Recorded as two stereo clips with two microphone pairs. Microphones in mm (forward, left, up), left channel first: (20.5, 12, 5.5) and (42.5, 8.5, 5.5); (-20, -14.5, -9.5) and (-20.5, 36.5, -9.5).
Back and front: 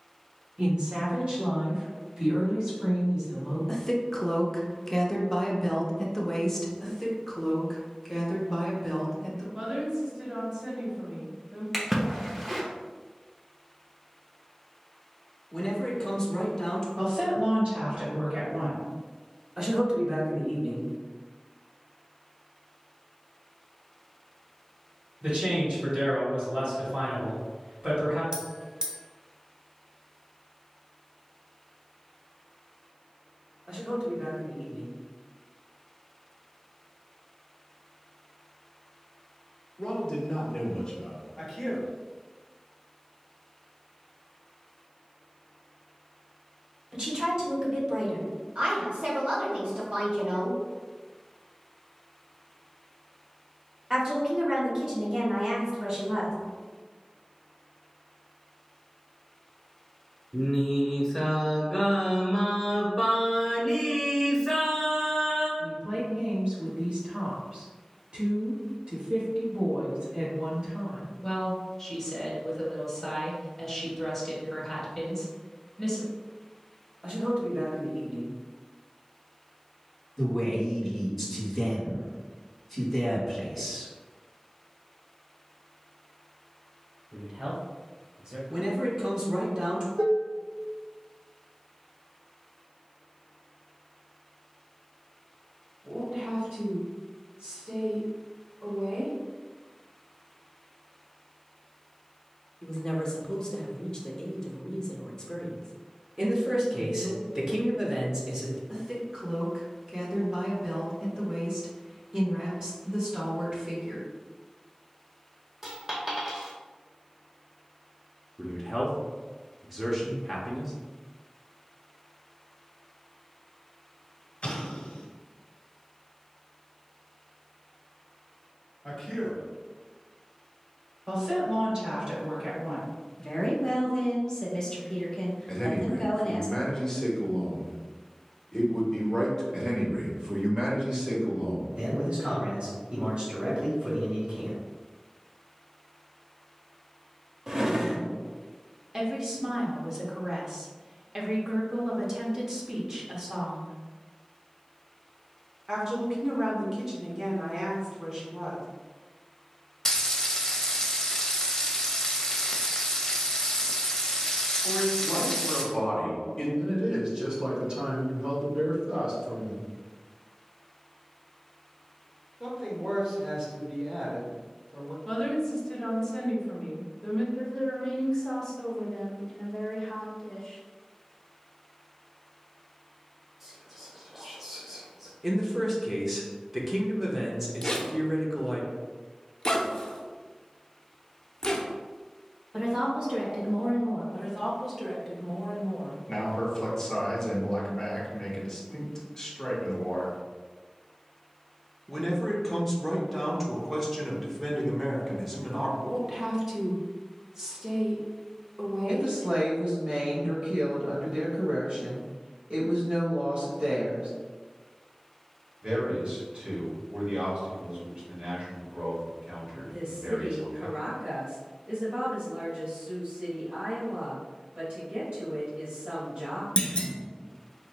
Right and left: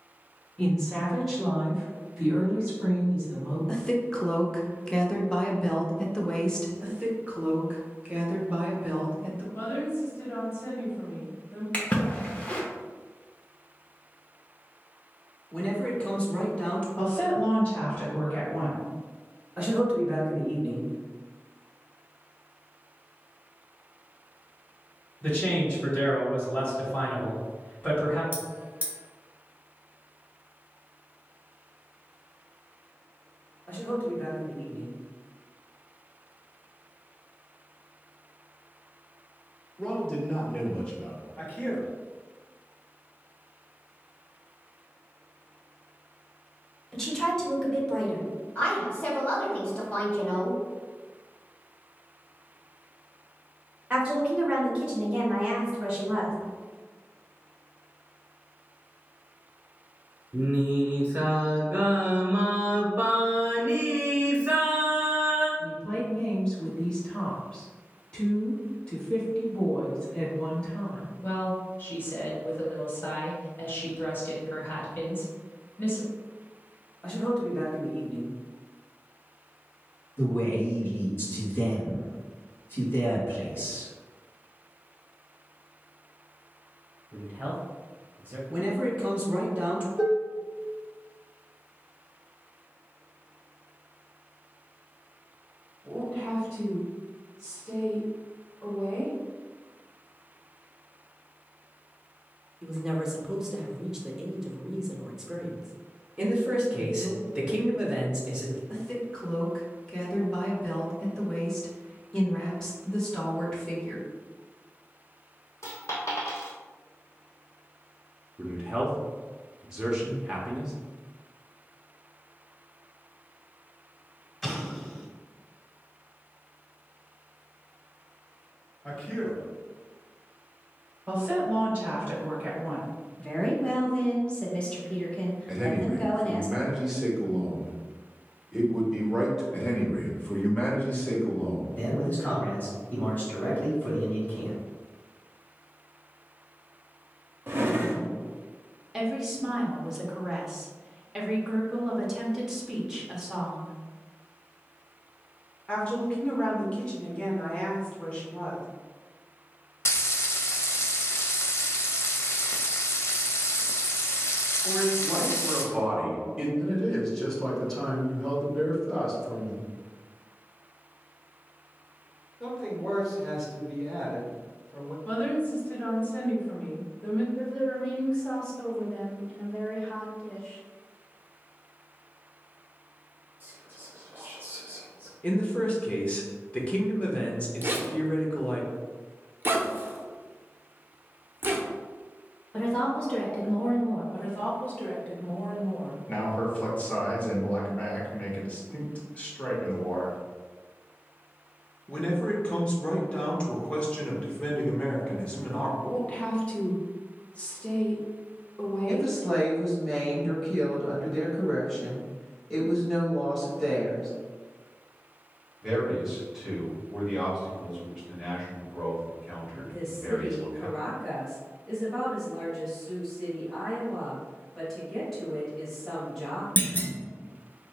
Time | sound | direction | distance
0.6 | a woman speaking | 20° right | 1.6 m
3.7 | a woman speaking | 135° right | 0.7 m
6.8 | a woman speaking | 70° left | 1.3 m
9.5 | a woman speaking | 65° right | 1.6 m
11.7 | a splash | 80° right | 0.9 m
15.5 | a man speaking | 140° right | 1.1 m
17.0 | a woman speaking | 20° right | 1.9 m
19.6 | a man speaking | 30° left | 1.7 m
25.2 | a man speaking | 25° right | 2.0 m
28.3 | a bell | 40° left | 0.9 m
33.7 | a man speaking | 45° right | 1.8 m
39.8 | a man speaking | 155° right | 1.2 m
41.4 | a man speaking | 90° right | 1.8 m
46.9 | a woman speaking | 15° right | 1.2 m
48.5 | a woman speaking | 25° right | 2.0 m
53.9 | a woman speaking | 30° left | 1.6 m
60.3 | singing | 85° left | 1.0 m
65.6 | a woman speaking | 20° right | 1.6 m
71.2 | a woman speaking | 110° right | 1.5 m
77.0 | a man speaking | 15° right | 1.7 m
80.2 | a man speaking | 95° right | 2.0 m
87.1 | a man speaking | 40° left | 1.6 m
88.5 | a man speaking | 30° left | 1.9 m
90.0 | dishes clattering | 15° left | 1.4 m
95.8 | a woman speaking | 10° left | 2.0 m
102.6 | a woman speaking | 155° left | 0.9 m
106.2 | a man speaking | 30° left | 1.0 m
108.7 | a woman speaking | 20° right | 1.7 m
115.6 | a dropped coin | 75° right | 1.2 m
118.4 | a man speaking | 45° left | 0.8 m
124.4 | an explosion | 175° right | 1.2 m
128.8 | a man speaking | 140° right | 1.6 m
131.1 | a woman speaking | 35° left | 1.9 m
133.2 | a woman speaking | 145° right | 1.0 m
135.5 | a man speaking | 155° left | 1.0 m
139.5 | a man speaking | 40° right | 1.4 m
141.8 | a man speaking | 35° right | 1.7 m
147.5 | a drawer | 50° left | 0.7 m
148.9 | a woman speaking | 20° left | 1.0 m
155.7 | a woman speaking | 45° right | 1.1 m
159.8 | frying | 120° right | 0.6 m
164.6 | a man speaking | 155° left | 1.2 m
166.6 | a man speaking | 10° right | 1.2 m
172.4 | a man speaking | 5° left | 1.4 m
175.1 | a woman speaking | 120° right | 1.1 m
177.3 | a woman speaking | 150° right | 1.3 m
183.4 | whispering | 65° left | 1.1 m
185.2 | a man speaking | 70° right | 0.8 m
187.6 | a zipper | 115° left | 0.6 m
192.5 | a woman speaking | 25° right | 1.5 m
194.1 | a woman speaking | 75° right | 1.2 m
196.1 | a man speaking | 130° right | 1.1 m
201.9 | a man speaking | 80° right | 0.7 m
205.8 | a woman speaking | 50° right | 0.9 m
208.9 | a woman speaking | 5° right | 1.7 m
215.6 | a man speaking | 10° left | 1.6 m
219.7 | a woman speaking | 5° right | 1.9 m
226.6 | a clunk | 145° right | 0.6 m